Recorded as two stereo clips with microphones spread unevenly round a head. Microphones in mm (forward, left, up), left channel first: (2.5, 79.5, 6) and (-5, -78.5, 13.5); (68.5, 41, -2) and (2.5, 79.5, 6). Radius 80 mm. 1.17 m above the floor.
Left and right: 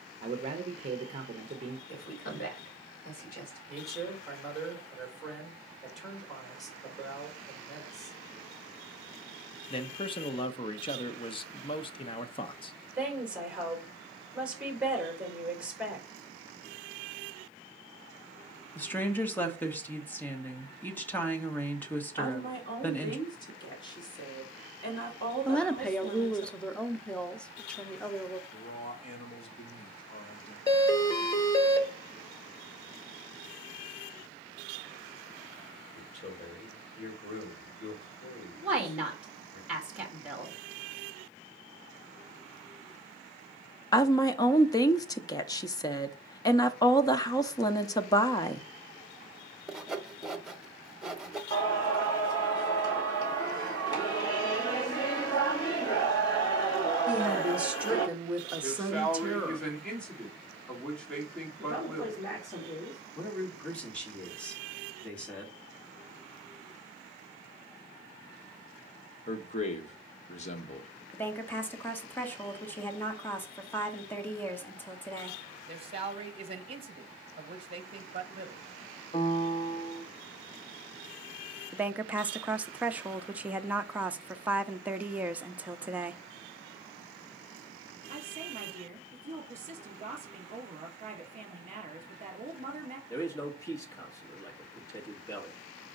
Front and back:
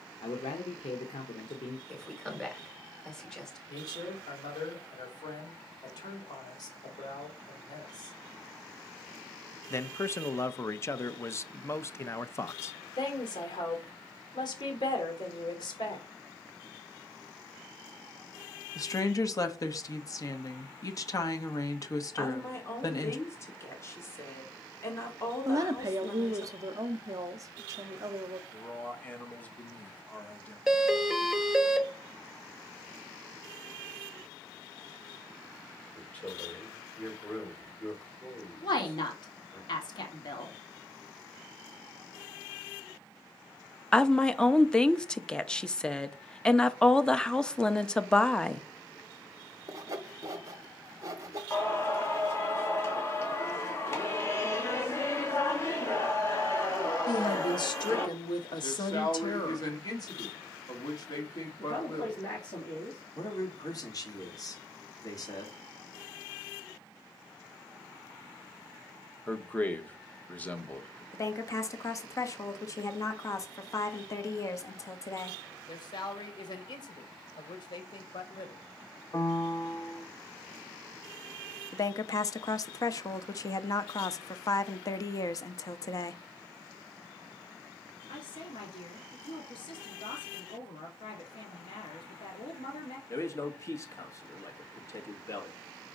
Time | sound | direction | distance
0.2 | a man speaking | 35° right | 0.9 m
1.9 | a woman speaking | 55° left | 3.5 m
3.7 | a man speaking | 5° right | 4 m
9.7 | a man speaking | 25° left | 0.7 m
13.0 | a woman speaking | 10° right | 3 m
18.8 | a woman speaking | 10° left | 1.3 m
22.2 | a woman speaking | 25° left | 3 m
25.4 | a woman speaking | 165° left | 0.6 m
28.5 | a man speaking | 35° left | 1.8 m
30.7 | a doorbell | 60° left | 1.0 m
36.0 | a man speaking | 40° left | 3.5 m
38.6 | a woman speaking | 10° right | 2 m
43.9 | a woman speaking | 35° left | 0.6 m
49.7 | sawing | straight behind | 0.7 m
51.5 | singing | 20° left | 2.5 m
57.1 | a woman speaking | 10° right | 1.2 m
58.6 | a man speaking | 5° left | 2 m
61.6 | a man speaking | straight ahead | 2.5 m
63.1 | a man speaking | 5° left | 2.5 m
69.3 | a man speaking | 40° left | 1.2 m
71.1 | a woman speaking | 10° left | 1.4 m
75.7 | a man speaking | 40° right | 1.3 m
79.1 | a piano | 25° left | 0.8 m
81.7 | a woman speaking | 10° right | 0.6 m
88.1 | a woman speaking | 40° right | 2.5 m
93.1 | a man speaking | 15° left | 2.0 m